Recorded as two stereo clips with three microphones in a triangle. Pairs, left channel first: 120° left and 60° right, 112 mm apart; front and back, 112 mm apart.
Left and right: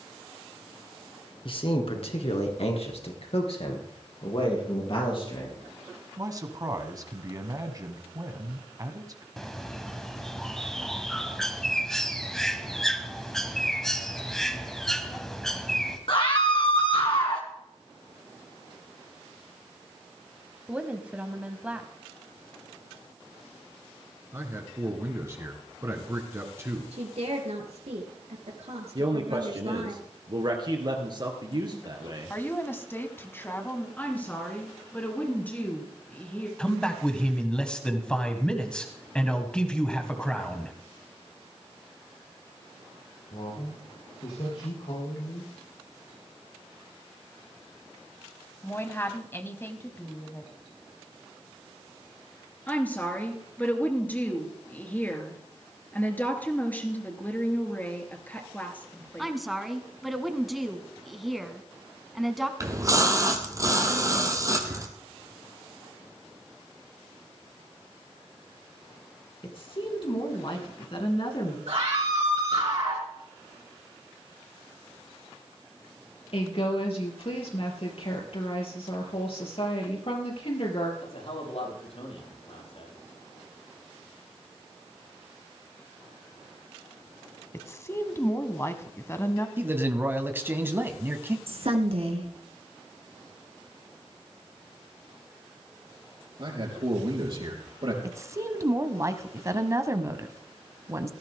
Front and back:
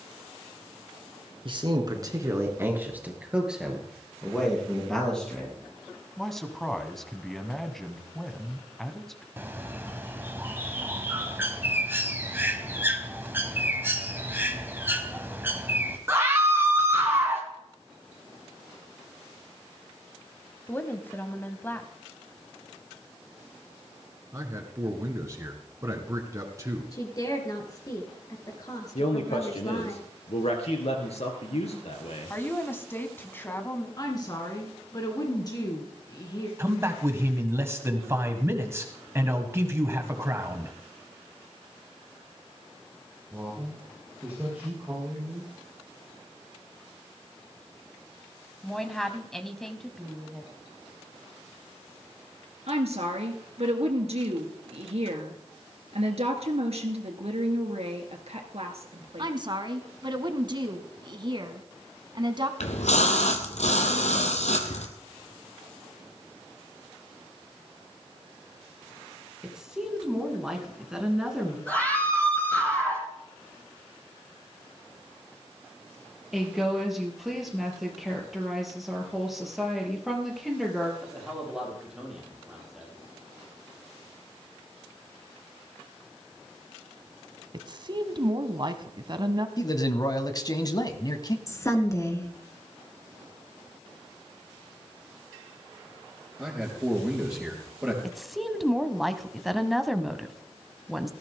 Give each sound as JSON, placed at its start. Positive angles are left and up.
{"t": 1.4, "sound": "a man speaking", "azimuth_deg": 145, "distance_m": 2.5}
{"t": 6.2, "sound": "a man speaking", "azimuth_deg": -85, "distance_m": 1.7}
{"t": 9.4, "sound": "a bird", "azimuth_deg": -160, "distance_m": 1.2}
{"t": 16.1, "sound": "a scream", "azimuth_deg": 120, "distance_m": 2.0}
{"t": 20.7, "sound": "a woman speaking", "azimuth_deg": -15, "distance_m": 1.1}
{"t": 24.3, "sound": "a man speaking", "azimuth_deg": -120, "distance_m": 2.5}
{"t": 26.9, "sound": "a woman speaking", "azimuth_deg": -55, "distance_m": 3.5}
{"t": 28.9, "sound": "a man speaking", "azimuth_deg": -15, "distance_m": 3.0}
{"t": 32.3, "sound": "a woman speaking", "azimuth_deg": 60, "distance_m": 1.7}
{"t": 34.0, "sound": "a woman speaking", "azimuth_deg": 45, "distance_m": 2.5}
{"t": 36.6, "sound": "a man speaking", "azimuth_deg": -170, "distance_m": 1.7}
{"t": 43.3, "sound": "a man speaking", "azimuth_deg": 105, "distance_m": 4.5}
{"t": 48.6, "sound": "a woman speaking", "azimuth_deg": 80, "distance_m": 1.5}
{"t": 52.7, "sound": "a woman speaking", "azimuth_deg": -170, "distance_m": 3.0}
{"t": 59.2, "sound": "a woman speaking", "azimuth_deg": -150, "distance_m": 1.6}
{"t": 62.6, "sound": "a splash", "azimuth_deg": 0, "distance_m": 1.6}
{"t": 69.4, "sound": "a woman speaking", "azimuth_deg": 95, "distance_m": 3.0}
{"t": 71.7, "sound": "a scream", "azimuth_deg": -75, "distance_m": 5.0}
{"t": 76.3, "sound": "a woman speaking", "azimuth_deg": 90, "distance_m": 4.5}
{"t": 81.0, "sound": "a man speaking", "azimuth_deg": 95, "distance_m": 7.0}
{"t": 87.5, "sound": "a woman speaking", "azimuth_deg": 170, "distance_m": 1.3}
{"t": 89.6, "sound": "a man speaking", "azimuth_deg": -5, "distance_m": 1.3}
{"t": 91.5, "sound": "a woman speaking", "azimuth_deg": -60, "distance_m": 2.5}
{"t": 96.4, "sound": "a man speaking", "azimuth_deg": -95, "distance_m": 4.5}
{"t": 98.0, "sound": "a woman speaking", "azimuth_deg": -90, "distance_m": 1.1}